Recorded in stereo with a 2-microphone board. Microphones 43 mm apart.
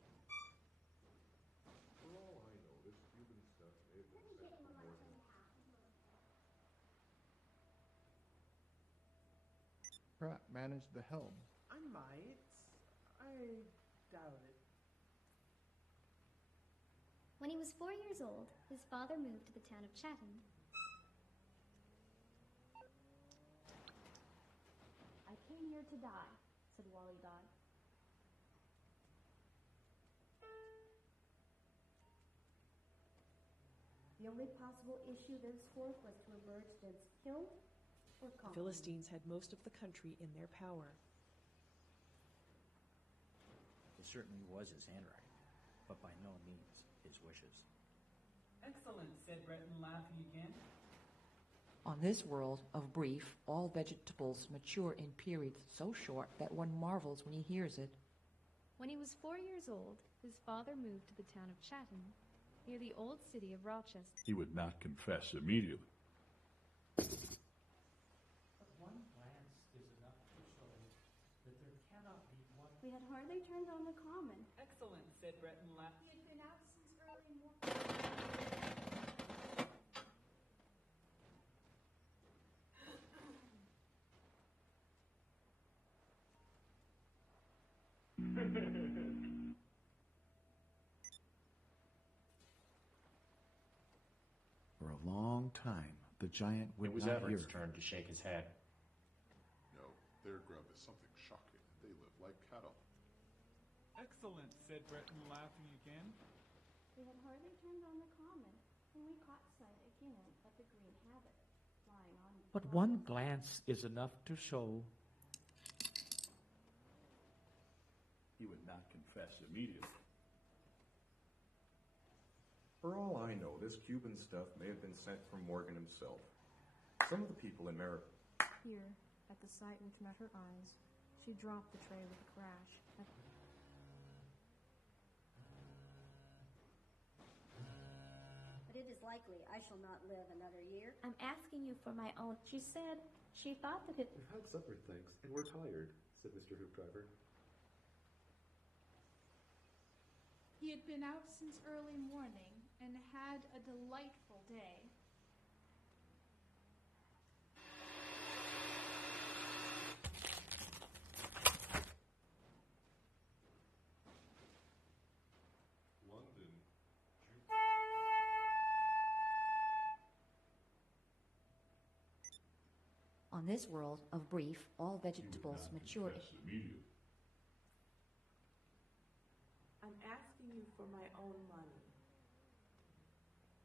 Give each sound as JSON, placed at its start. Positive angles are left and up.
{"t": 0.3, "sound": "a violin", "side_deg": 50, "distance_m": 0.5}
{"t": 2.0, "sound": "a man speaking", "side_deg": 40, "distance_m": 3.5}
{"t": 4.1, "sound": "a woman speaking", "side_deg": 45, "distance_m": 10.0}
{"t": 10.2, "sound": "a man speaking", "side_deg": -10, "distance_m": 0.5}
{"t": 11.7, "sound": "a woman speaking", "side_deg": -70, "distance_m": 2.0}
{"t": 17.4, "sound": "a woman speaking", "side_deg": 10, "distance_m": 1.8}
{"t": 20.7, "sound": "a violin", "side_deg": -80, "distance_m": 3.5}
{"t": 25.3, "sound": "a woman speaking", "side_deg": -70, "distance_m": 1.5}
{"t": 30.4, "sound": "a piano", "side_deg": -60, "distance_m": 4.0}
{"t": 34.2, "sound": "a woman speaking", "side_deg": -55, "distance_m": 2.5}
{"t": 38.5, "sound": "a woman speaking", "side_deg": -15, "distance_m": 0.8}
{"t": 44.0, "sound": "a man speaking", "side_deg": -55, "distance_m": 1.0}
{"t": 48.6, "sound": "a man speaking", "side_deg": 50, "distance_m": 6.5}
{"t": 51.9, "sound": "a woman speaking", "side_deg": -25, "distance_m": 0.8}
{"t": 58.8, "sound": "a woman speaking", "side_deg": 20, "distance_m": 1.0}
{"t": 64.3, "sound": "a man speaking", "side_deg": 40, "distance_m": 0.8}
{"t": 67.0, "sound": "writing", "side_deg": 40, "distance_m": 0.7}
{"t": 68.6, "sound": "a man speaking", "side_deg": -25, "distance_m": 7.0}
{"t": 72.8, "sound": "a woman speaking", "side_deg": 35, "distance_m": 2.0}
{"t": 74.6, "sound": "a man speaking", "side_deg": -35, "distance_m": 4.0}
{"t": 76.0, "sound": "a woman speaking", "side_deg": -70, "distance_m": 5.5}
{"t": 77.6, "sound": "a rattle", "side_deg": 20, "distance_m": 1.2}
{"t": 82.7, "sound": "throat clearing", "side_deg": -45, "distance_m": 3.5}
{"t": 88.2, "sound": "laughter", "side_deg": 55, "distance_m": 0.6}
{"t": 94.8, "sound": "a man speaking", "side_deg": 50, "distance_m": 0.7}
{"t": 96.8, "sound": "a man speaking", "side_deg": -35, "distance_m": 2.5}
{"t": 99.7, "sound": "a man speaking", "side_deg": -5, "distance_m": 2.0}
{"t": 104.0, "sound": "a man speaking", "side_deg": -25, "distance_m": 1.4}
{"t": 107.0, "sound": "a woman speaking", "side_deg": -25, "distance_m": 2.0}
{"t": 112.5, "sound": "a man speaking", "side_deg": 35, "distance_m": 0.8}
{"t": 115.2, "sound": "a dropped coin", "side_deg": 5, "distance_m": 0.7}
{"t": 118.4, "sound": "a man speaking", "side_deg": 70, "distance_m": 1.9}
{"t": 119.8, "sound": "a drawer", "side_deg": 80, "distance_m": 3.5}
{"t": 122.8, "sound": "a man speaking", "side_deg": -70, "distance_m": 2.0}
{"t": 127.0, "sound": "a clap", "side_deg": 80, "distance_m": 1.1}
{"t": 128.6, "sound": "a woman speaking", "side_deg": 75, "distance_m": 1.2}
{"t": 133.2, "sound": "a phone buzzing", "side_deg": -60, "distance_m": 2.0}
{"t": 138.7, "sound": "a woman speaking", "side_deg": 55, "distance_m": 1.7}
{"t": 141.0, "sound": "a woman speaking", "side_deg": 10, "distance_m": 1.3}
{"t": 142.5, "sound": "a woman speaking", "side_deg": -50, "distance_m": 1.7}
{"t": 144.2, "sound": "a man speaking", "side_deg": -55, "distance_m": 2.5}
{"t": 150.6, "sound": "a woman speaking", "side_deg": -15, "distance_m": 2.0}
{"t": 157.6, "sound": "a hair dryer", "side_deg": 35, "distance_m": 3.0}
{"t": 160.0, "sound": "sawing", "side_deg": -45, "distance_m": 0.5}
{"t": 166.0, "sound": "a man speaking", "side_deg": 25, "distance_m": 8.0}
{"t": 167.5, "sound": "a flute", "side_deg": 40, "distance_m": 0.6}
{"t": 173.3, "sound": "a woman speaking", "side_deg": 10, "distance_m": 0.8}
{"t": 175.2, "sound": "a man speaking", "side_deg": -5, "distance_m": 9.5}
{"t": 179.8, "sound": "a woman speaking", "side_deg": -50, "distance_m": 3.5}